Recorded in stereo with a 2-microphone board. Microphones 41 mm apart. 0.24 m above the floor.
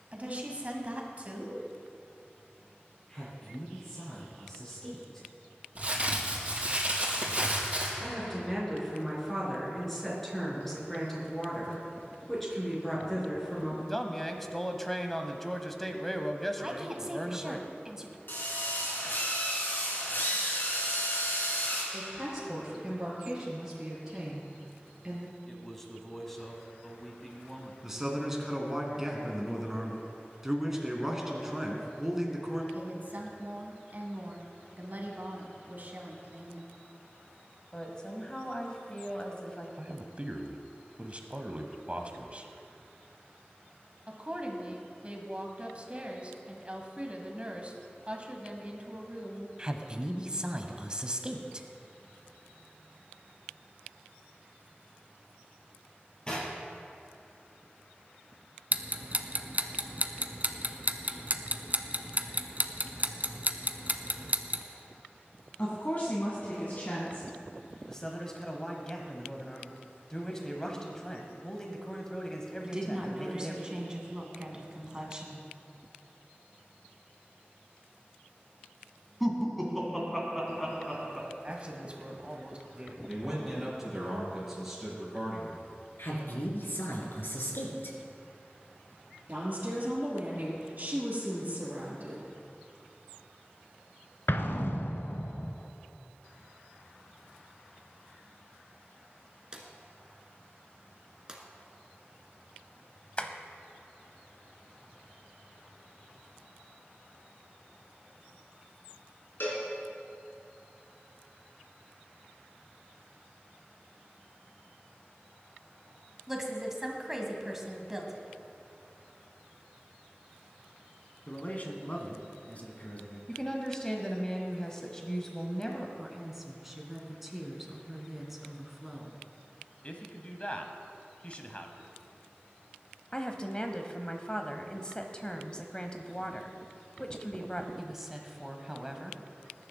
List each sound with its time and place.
0.1 s a woman speaking: 35° right (ahead or behind), 1.8 m
3.1 s a man speaking: 15° left (ahead or behind), 5 m
5.8 s a crack: 35° right (ahead or behind), 5.5 m
8.0 s a woman speaking: 5° left (ahead or behind), 4 m
13.9 s a man speaking: 5° left (ahead or behind), 1.0 m
16.6 s a woman speaking: 15° right (ahead or behind), 1.3 m
18.3 s a drill: 60° left (ahead or behind), 3.5 m
21.9 s a woman speaking: 15° right (ahead or behind), 5 m
25.5 s a man speaking: 5° left (ahead or behind), 1.9 m
27.8 s a man speaking: 10° right (ahead or behind), 2.5 m
32.7 s a woman speaking: 50° right (ahead or behind), 2 m
37.7 s a woman speaking: 25° left (ahead or behind), 1.7 m
39.8 s a man speaking: 35° right (ahead or behind), 1.2 m
44.1 s a woman speaking: 30° right (ahead or behind), 1.6 m
49.6 s a man speaking: 20° right (ahead or behind), 1.1 m
56.3 s knocking: 25° left (ahead or behind), 4 m
58.7 s ticking: 40° right (ahead or behind), 0.7 m
65.6 s a woman speaking: 40° left (ahead or behind), 2 m
67.9 s a man speaking: 15° left (ahead or behind), 1.2 m
72.6 s a woman speaking: 20° right (ahead or behind), 2.5 m
79.2 s laughter: centre (ahead or behind), 2 m
81.4 s a man speaking: 30° right (ahead or behind), 1.8 m
83.1 s a man speaking: 10° right (ahead or behind), 5 m
86.0 s a man speaking: 60° left (ahead or behind), 3 m
89.3 s a woman speaking: 40° right (ahead or behind), 5 m
94.3 s an explosion: 70° left (ahead or behind), 0.9 m
99.5 s a drawer: 20° right (ahead or behind), 1.8 m
103.2 s tapping: 30° left (ahead or behind), 0.8 m
109.4 s a cowbell: 65° left (ahead or behind), 3.5 m
116.3 s a woman speaking: 10° right (ahead or behind), 1.7 m
121.3 s a man speaking: 35° left (ahead or behind), 1.8 m
123.3 s a woman speaking: 15° left (ahead or behind), 1.3 m
126.0 s a woman speaking: 5° right (ahead or behind), 1.9 m
129.8 s a man speaking: 30° left (ahead or behind), 1.2 m
133.1 s a woman speaking: 20° left (ahead or behind), 1.0 m
137.8 s a woman speaking: 10° right (ahead or behind), 1.3 m